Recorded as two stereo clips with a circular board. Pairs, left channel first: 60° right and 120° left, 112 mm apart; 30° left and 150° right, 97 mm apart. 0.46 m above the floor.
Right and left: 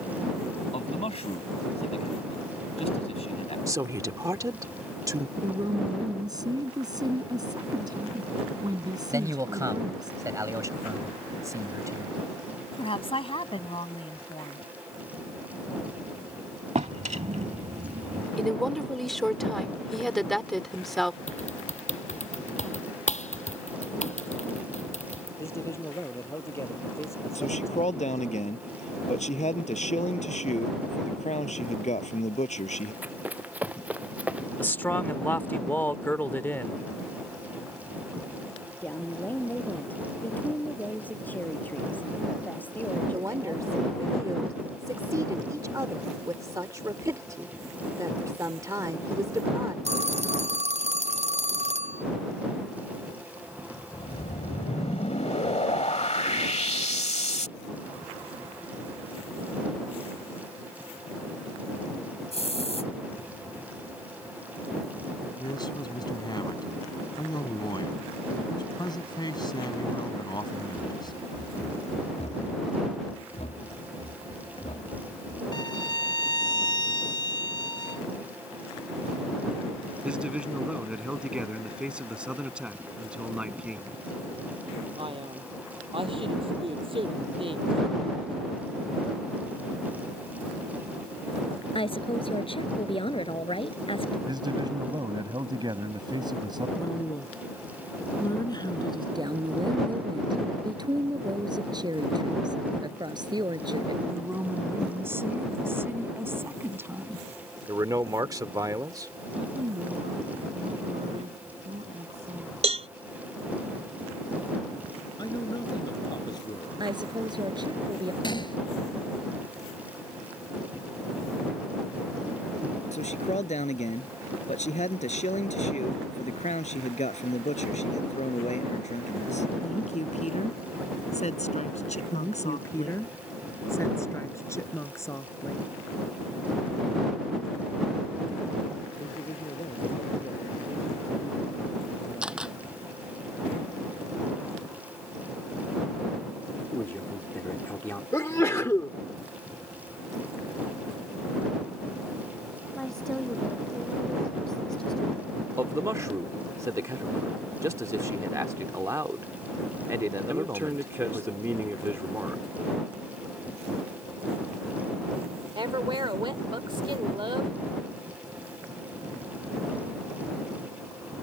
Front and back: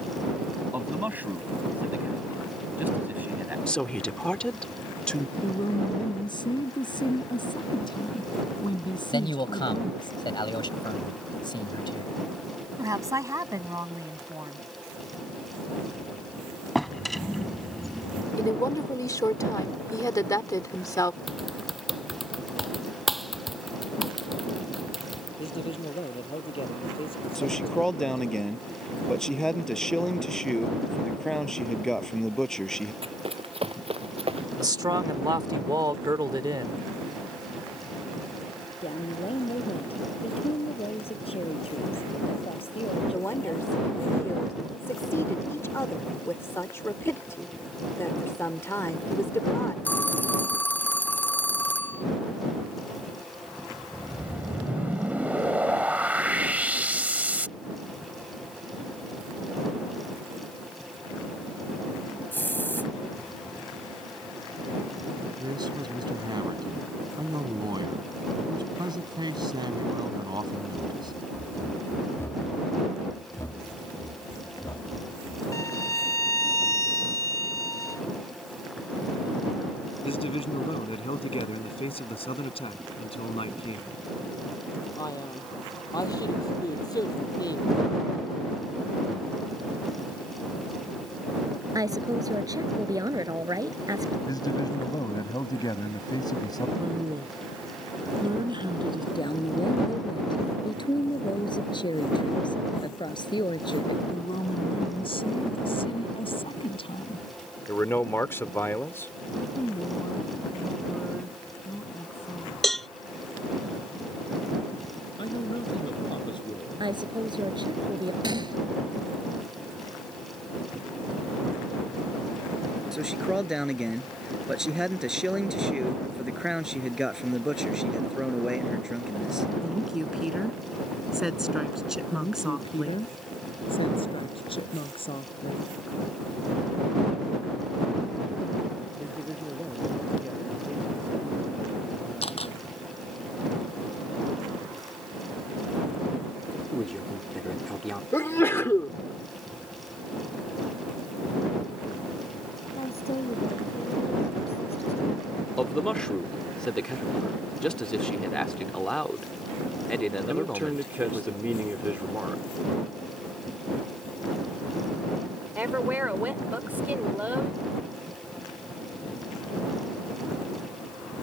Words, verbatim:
of the mushroom, said the girl, just as if she had asked. So he departed to the Roman woman sealed the sin a second time when he Then you will come, said Alyosha firmly, seeing her too. Perhaps I have been wrongly informed. In a wonderfully short time, he had adapted himself. So she crawled down again, but she hadn't a shilling to shoot for the crown she had got from the butcher. She A strong and lofty wall girdled it in. Down the lonely lane, between the rows of cherry trees, across the old, the wonders of the field succeeded each other with such rapidity that for some time he was deprived. This was Mister Hamilton, a young lawyer, whose pleasant face Samuel had often missed. His division alone had held together in the face of the southern attack until night came. I, um, I shouldn't speak certain things. I suppose your check will be honored, all right? Asked His division alone had held together in the face of the southern. Hurried it down the railroad went, between the rows of cherry trees, across the orchard. The Roman woman sealed the sin a second time. There were no marks of violence? I know nothing of Papa's will. I suppose your check will be honored. So she crawled down again, but she hadn't a shilling to shoot for the crown she had got from the butcher she had thrown away in her drunkenness. Thank you, Peter, said Striped Chipmunk softly. Peter, said Striped Chipmunk softly. Would you consider it Tropion? Of the mushroom, said the caterpillar, just as if she had asked it aloud. And in another moment, turned to catch the meaning of his remark. Ever wear a wet buckskin glove?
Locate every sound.
0.7 s a man speaking: 80° right
3.7 s a woman speaking: 100° left
5.4 s a woman speaking: 65° left
9.1 s a man speaking: 60° left
12.8 s a woman speaking: 95° right
16.8 s a drawer: 120° left
18.4 s a woman speaking: 30° left
21.3 s typing on a keyboard: 60° right
25.4 s a man speaking: 5° left
27.4 s a man speaking: 55° right
33.0 s running footsteps: 165° right; by 34.5 s 160° right
34.6 s a man speaking: 125° right
38.8 s a woman speaking: 15° left
43.1 s a woman speaking: 75° left
49.9 s a phone ringing: 100° left
53.9 s a whoosh: 75° right
62.3 s a hiss: 40° right
65.4 s a man speaking: 110° right
70.8 s running footsteps: 45° right; by 75.4 s 20° right
75.5 s a violin: 20° right
80.0 s a man speaking: 40° left
85.0 s a man speaking: 80° left
91.8 s a woman speaking: 100° right
94.3 s a man speaking: 75° left
96.8 s a woman speaking: 110° right
99.2 s a woman speaking: 70° left
104.0 s a woman speaking: 50° left
107.7 s a man speaking: 80° left
109.3 s a woman speaking: 95° left
112.6 s a cowbell: 115° left
115.2 s a man speaking: 5° right
116.8 s a woman speaking: 170° left
118.2 s a gunshot: 110° right
122.9 s a man speaking: 65° right
129.6 s a woman speaking: 65° right
132.1 s a woman speaking: 5° left
139.0 s a man speaking: 80° right
142.2 s a camera shutter: 40° left
146.7 s a man speaking: 50° right
148.1 s a sneeze: 15° right
152.8 s a woman speaking: 25° left
155.6 s a man speaking: 100° left
160.3 s a man speaking: 165° left
165.6 s a woman speaking: 145° left